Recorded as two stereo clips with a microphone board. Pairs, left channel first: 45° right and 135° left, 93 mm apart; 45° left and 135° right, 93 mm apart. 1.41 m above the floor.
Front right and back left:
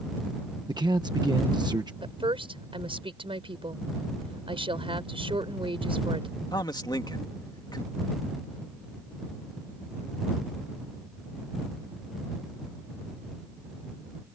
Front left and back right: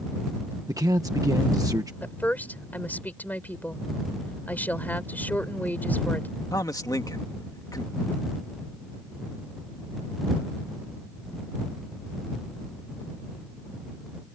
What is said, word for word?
The cats began to search. But first, I must speak to my people. I shall have to shorten wages for it. Thomas Lincoln. Con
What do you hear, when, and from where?
0.7 s a man speaking: 175° left
2.0 s a woman speaking: 115° left
6.5 s a man speaking: straight ahead